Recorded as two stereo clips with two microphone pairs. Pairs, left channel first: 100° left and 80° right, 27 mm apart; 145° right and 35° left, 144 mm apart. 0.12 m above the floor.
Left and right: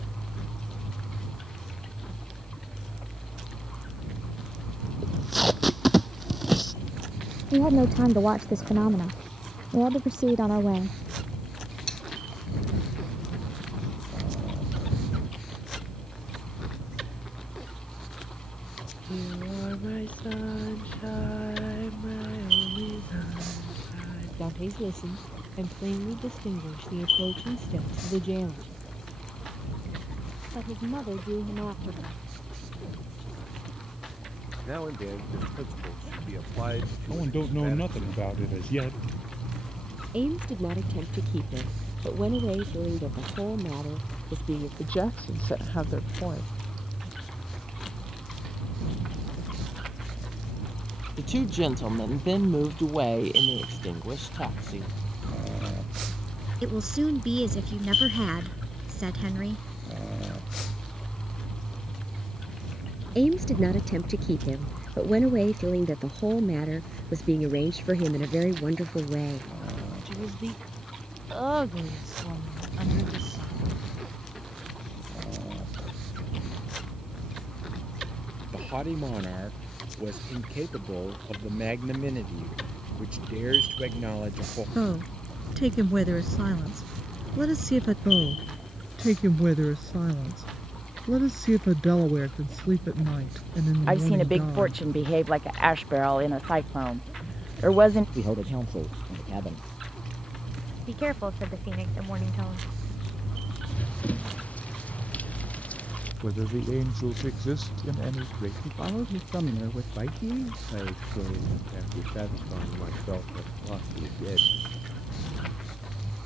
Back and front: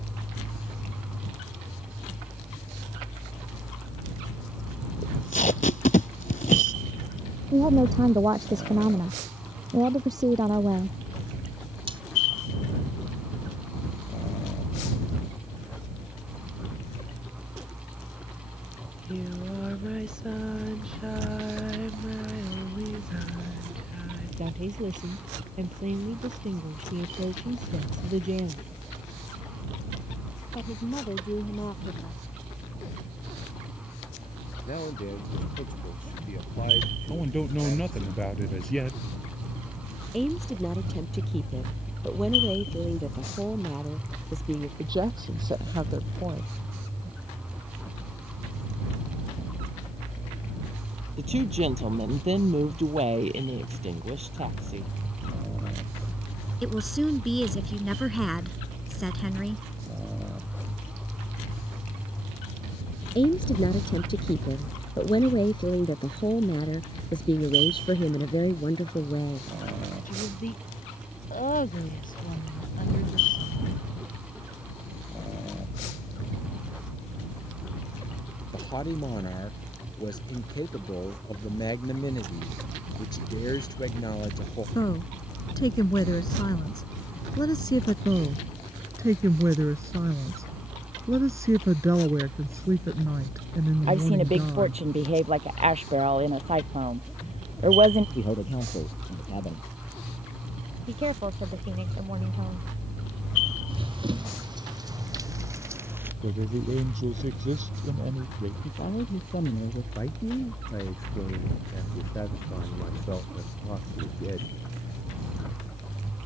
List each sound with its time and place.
5.0 s tape being pulled: 165° right
7.5 s a woman speaking: 30° right
11.9 s cutlery clinking: 50° left
18.8 s singing: 115° left
24.4 s a woman speaking: 35° left
30.6 s a woman speaking: 90° right
34.7 s a man speaking: 135° right
37.1 s a man speaking: 125° left
40.1 s a woman speaking: 55° right
44.8 s a woman speaking: 90° left
51.2 s a woman speaking: 5° left
56.6 s a woman speaking: 55° right
63.1 s a woman speaking: 175° left
70.0 s a woman speaking: 155° right
78.5 s a man speaking: 100° right
84.8 s a woman speaking: 140° right
88.0 s a woman speaking: 15° right
93.9 s a woman speaking: 5° right
98.2 s a man speaking: 115° right
100.9 s a woman speaking: 10° right
103.7 s running footsteps: 85° left; by 106.1 s 110° left
106.2 s a man speaking: 10° left
108.6 s a man speaking: 160° right
110.0 s a man speaking: 145° left